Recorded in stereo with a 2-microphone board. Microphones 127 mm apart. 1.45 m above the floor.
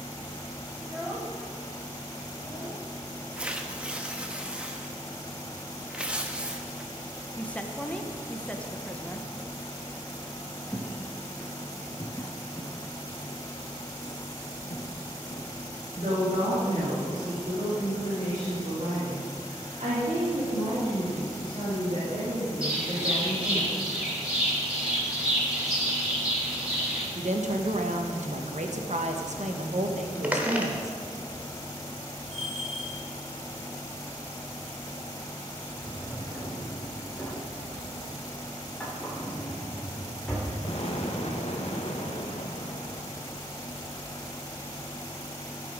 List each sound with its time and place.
0.8 s a child speaking: 10° right (ahead or behind), 2.5 m
3.4 s tearing paper: 10° right (ahead or behind), 0.9 m
7.4 s a woman speaking: 10° left (ahead or behind), 1.0 m
10.7 s footsteps: 5° right (ahead or behind), 1.6 m; by 15.5 s 60° left (ahead or behind), 3 m
15.9 s a woman speaking: 65° right (ahead or behind), 3.5 m
22.6 s a bird: 10° right (ahead or behind), 4.5 m
27.1 s a woman speaking: 65° right (ahead or behind), 1.2 m
30.2 s a squeak: 15° right (ahead or behind), 1.3 m
32.3 s a bell: 55° right (ahead or behind), 4 m
35.9 s a drawer: 5° left (ahead or behind), 2.5 m
40.6 s an explosion: 55° left (ahead or behind), 1.4 m